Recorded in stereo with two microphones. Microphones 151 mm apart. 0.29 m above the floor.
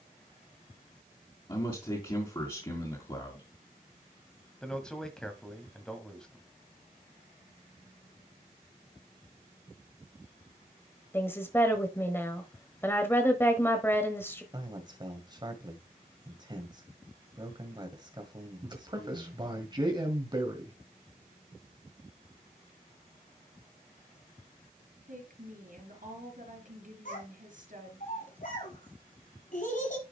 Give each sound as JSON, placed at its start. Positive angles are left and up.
{"t": 1.5, "sound": "a man speaking", "side_deg": 30, "distance_m": 2.5}
{"t": 4.6, "sound": "a man speaking", "side_deg": 5, "distance_m": 1.5}
{"t": 11.1, "sound": "a woman speaking", "side_deg": 15, "distance_m": 1.1}
{"t": 14.5, "sound": "a man speaking", "side_deg": -30, "distance_m": 1.8}
{"t": 18.6, "sound": "a man speaking", "side_deg": -30, "distance_m": 1.5}
{"t": 25.1, "sound": "a woman speaking", "side_deg": -65, "distance_m": 3.5}
{"t": 27.1, "sound": "a child speaking", "side_deg": 65, "distance_m": 6.5}